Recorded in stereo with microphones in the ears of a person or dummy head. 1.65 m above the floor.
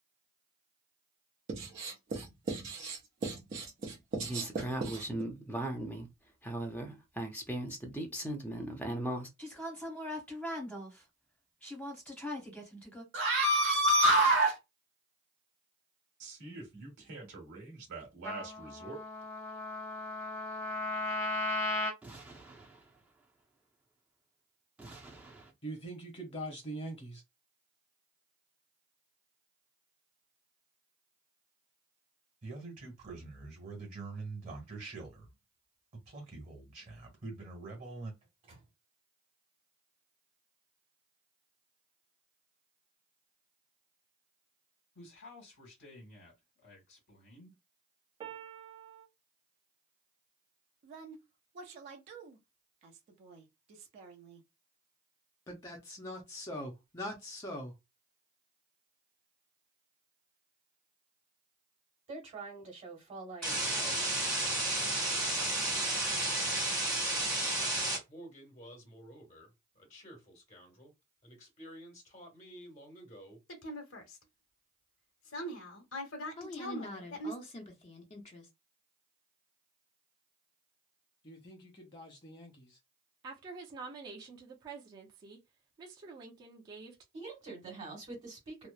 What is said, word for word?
Against the crowd which environed me, however, I experienced a deep sentiment of animosity. She's gone somewhere after Randolph. She wants to try to get him to go. See if you can't arrange that last resort. Do you think you could dodge the Yankees? The other two prisoners were the German Doctor Schiller, a plucky old chap who'd been a rebel and whose house we're staying at, I explained. Then what shall I do? Asked the boy, despairingly. But that's not so, not so. They're trying to show Fraulein. Morgan was, moreover, a cheerful scoundrel. An experience taught me long ago. September first. Somehow, I forgot to tell Mother nodded, that Miss all sympathy and interest. Do you think you could dodge the Yankees? After his nomination to the presidency, Mister Lincoln gave... He entered the House with the Speaker.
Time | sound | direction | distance
1.5 | writing | 30° right (ahead or behind) | 0.6 m
4.2 | a man speaking | 10° left (ahead or behind) | 0.6 m
9.4 | a woman speaking | 10° left (ahead or behind) | 0.8 m
13.1 | a scream | 75° right (ahead or behind) | 1.2 m
16.2 | a man speaking | 65° right (ahead or behind) | 1.3 m
18.2 | a trumpet | 10° left (ahead or behind) | 0.7 m
22.0 | an explosion | 15° right (ahead or behind) | 0.6 m
25.6 | a man speaking | 35° left (ahead or behind) | 0.7 m
32.4 | a man speaking | 45° right (ahead or behind) | 1.4 m
38.2 | a microwave | 35° right (ahead or behind) | 1.4 m
45.0 | a man speaking | 70° left (ahead or behind) | 1.5 m
48.2 | a piano | 40° right (ahead or behind) | 0.5 m
50.8 | a woman speaking | 45° right (ahead or behind) | 0.7 m
55.5 | a man speaking | 20° left (ahead or behind) | 0.6 m
62.1 | a woman speaking | 35° right (ahead or behind) | 1.1 m
63.4 | a hiss | centre (ahead or behind) | 1.5 m
68.1 | a man speaking | 40° left (ahead or behind) | 1.4 m
73.5 | a woman speaking | 80° left | 1.1 m
76.4 | a woman speaking | 35° left (ahead or behind) | 1.0 m
81.2 | a man speaking | 20° left (ahead or behind) | 0.5 m
83.2 | a woman speaking | 25° right (ahead or behind) | 0.6 m
87.1 | a woman speaking | 45° right (ahead or behind) | 1.4 m